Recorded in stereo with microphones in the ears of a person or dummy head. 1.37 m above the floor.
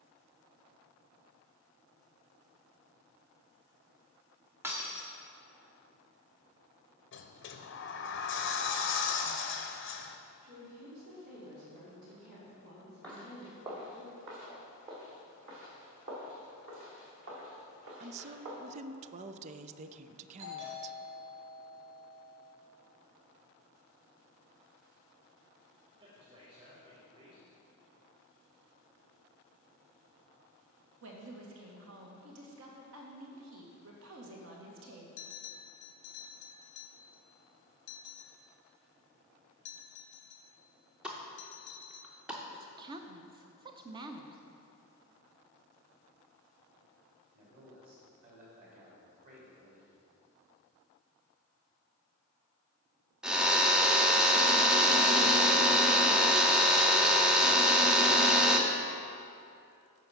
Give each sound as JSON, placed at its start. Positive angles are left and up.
{"t": 4.6, "sound": "breaking glass", "side_deg": -10, "distance_m": 0.6}
{"t": 7.1, "sound": "a sliding door", "side_deg": 55, "distance_m": 0.7}
{"t": 10.4, "sound": "a woman speaking", "side_deg": -75, "distance_m": 3.0}
{"t": 13.0, "sound": "footsteps", "side_deg": -25, "distance_m": 2.0}
{"t": 18.0, "sound": "a woman speaking", "side_deg": -40, "distance_m": 0.5}
{"t": 20.4, "sound": "a doorbell", "side_deg": -30, "distance_m": 2.5}
{"t": 26.0, "sound": "a man speaking", "side_deg": -30, "distance_m": 3.0}
{"t": 31.0, "sound": "a woman speaking", "side_deg": -70, "distance_m": 1.7}
{"t": 35.2, "sound": "a bell", "side_deg": 65, "distance_m": 1.3}
{"t": 41.0, "sound": "a pop", "side_deg": -5, "distance_m": 0.6}
{"t": 42.5, "sound": "a woman speaking", "side_deg": -30, "distance_m": 0.6}
{"t": 47.3, "sound": "a man speaking", "side_deg": -45, "distance_m": 3.0}
{"t": 53.2, "sound": "a drill", "side_deg": -5, "distance_m": 0.5}